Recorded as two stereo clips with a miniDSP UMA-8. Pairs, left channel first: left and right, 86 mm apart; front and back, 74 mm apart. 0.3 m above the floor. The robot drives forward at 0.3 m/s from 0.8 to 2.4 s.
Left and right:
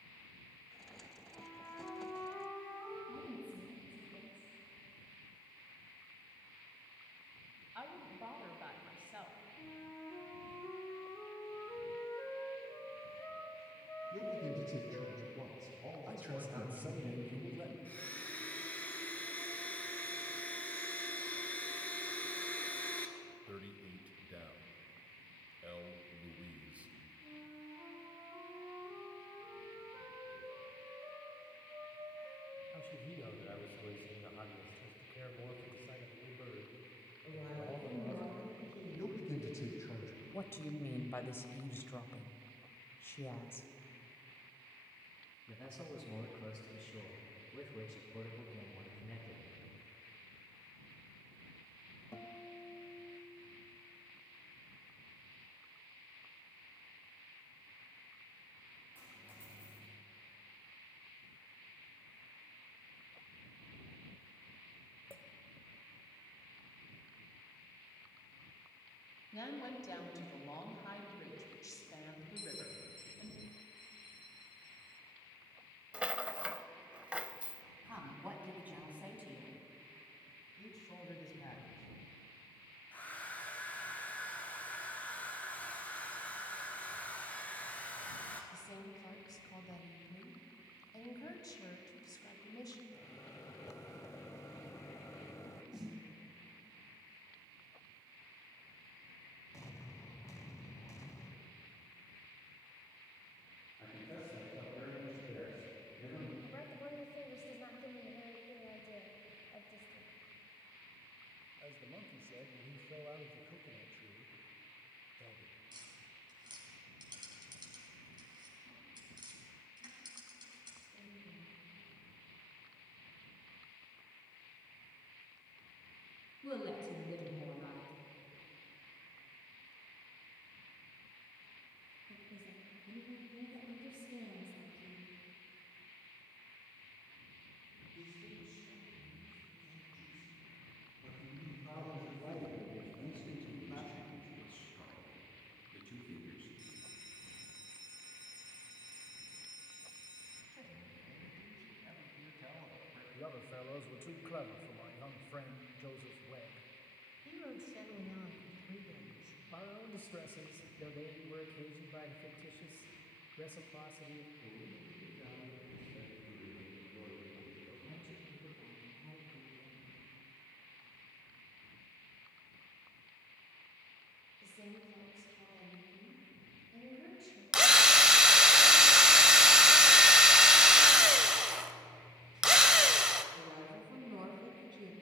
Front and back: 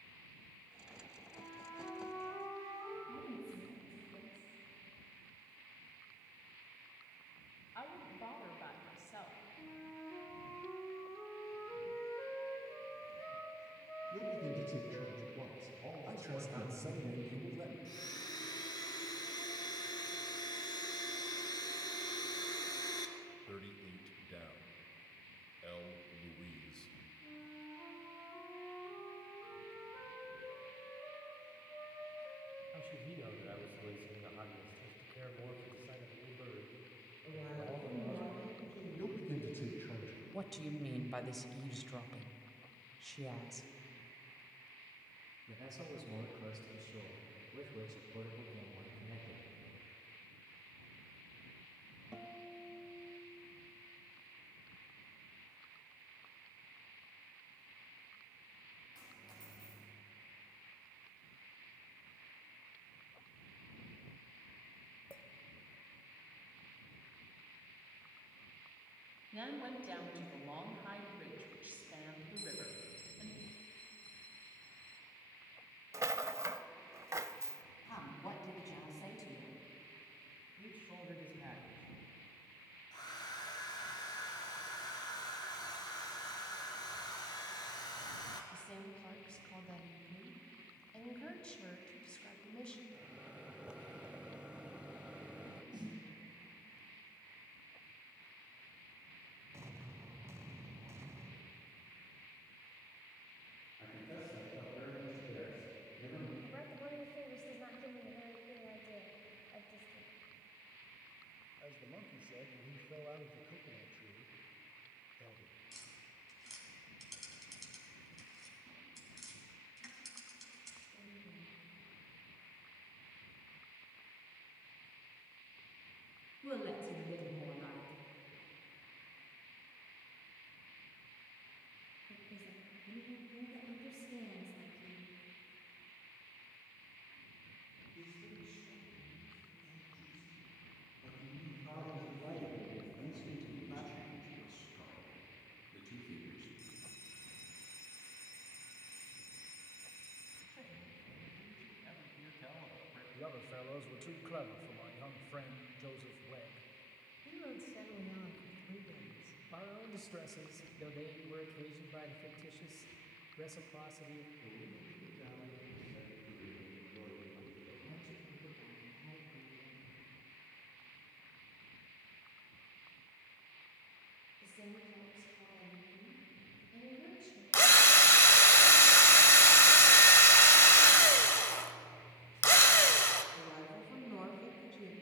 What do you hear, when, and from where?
1.3 s a flute: 20° left, 3 m
3.1 s a woman speaking: 20° right, 2.5 m
7.8 s a woman speaking: 25° right, 1.3 m
9.6 s a flute: 40° left, 1.6 m
14.1 s a man speaking: 120° right, 2.5 m
16.1 s a man speaking: 155° right, 2.0 m
17.9 s a blender: 20° left, 1.2 m
23.5 s a man speaking: 60° right, 0.9 m
27.2 s a flute: 40° right, 7 m
32.7 s a man speaking: 140° left, 1.7 m
37.2 s a woman speaking: 50° left, 4.5 m
39.0 s a man speaking: 50° left, 1.7 m
40.3 s a woman speaking: 85° left, 0.9 m
45.5 s a man speaking: 165° left, 2.5 m
52.1 s a guitar: 115° left, 1.1 m
59.0 s a dropped coin: 25° right, 4.5 m
65.1 s a clink: 60° right, 0.9 m
69.3 s a woman speaking: 120° left, 2 m
72.4 s a bell: 70° left, 1.9 m
75.9 s a rattle: 160° right, 0.6 m
77.8 s a woman speaking: 25° right, 2.5 m
80.6 s a man speaking: 115° left, 2.5 m
82.9 s a hair dryer: 15° left, 1.5 m
88.5 s a woman speaking: 70° left, 1.6 m
92.9 s a microwave: 115° left, 1.0 m
95.7 s a snare drum: straight behind, 3 m
99.5 s an explosion: 135° left, 0.9 m
103.8 s a man speaking: 35° left, 6.5 m
106.4 s a woman speaking: 70° left, 1.1 m
111.6 s a man speaking: 125° right, 1.0 m
115.7 s tapping: 90° right, 3 m
120.9 s a woman speaking: 75° right, 6 m
126.4 s a woman speaking: 60° left, 4.5 m
132.1 s a woman speaking: 85° right, 5 m
137.9 s a man speaking: 80° right, 7 m
141.5 s a man speaking: 35° left, 3.5 m
142.8 s a man speaking: 15° left, 4.5 m
146.6 s a bell: 50° left, 1.3 m
150.5 s a man speaking: 75° right, 2.0 m
153.1 s a man speaking: 75° left, 0.9 m
157.2 s a woman speaking: 20° right, 1.5 m
159.5 s a man speaking: 85° left, 0.9 m
164.4 s a man speaking: 30° left, 7 m
167.7 s a woman speaking: 25° left, 5 m
174.4 s a woman speaking: 5° right, 5.5 m
177.5 s a drill: 15° right, 0.8 m
183.3 s a woman speaking: 80° right, 3 m